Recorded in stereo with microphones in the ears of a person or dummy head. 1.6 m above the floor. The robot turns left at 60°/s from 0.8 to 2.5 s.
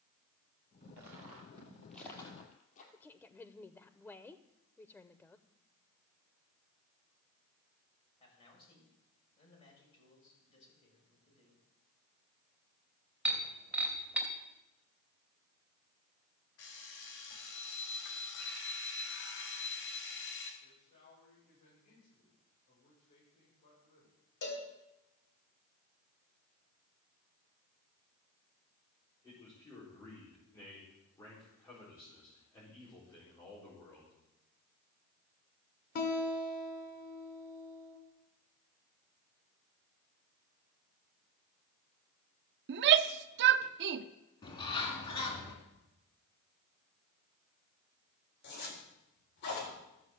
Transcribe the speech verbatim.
"You can't get rid of me that way," returned the ghost. Half an hour's heat, and then the magic jewels disappear with the dew. Their salary is an incident of which they think but little. It was pure greed, nay, rank covetousness, an evil thing in all the world. Mister Peanut!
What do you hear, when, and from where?
1.0 s footsteps: 50° right (ahead or behind), 2.5 m; by 2.8 s 40° left (ahead or behind), 3 m
2.9 s a woman speaking: 15° left (ahead or behind), 0.5 m
8.2 s a man speaking: 30° left (ahead or behind), 6.5 m
13.2 s breaking glass: 10° right (ahead or behind), 3 m
16.6 s an alarm clock: 65° left (ahead or behind), 3.5 m
20.6 s a man speaking: 50° left (ahead or behind), 8.5 m
24.4 s a cowbell: 65° left (ahead or behind), 3 m
29.2 s a man speaking: 15° left (ahead or behind), 4.5 m
36.0 s a guitar: 50° left (ahead or behind), 2.5 m
42.7 s a shout: 55° right (ahead or behind), 0.5 m
44.4 s a bird: 25° left (ahead or behind), 3 m
48.4 s a zipper: 60° left (ahead or behind), 3.5 m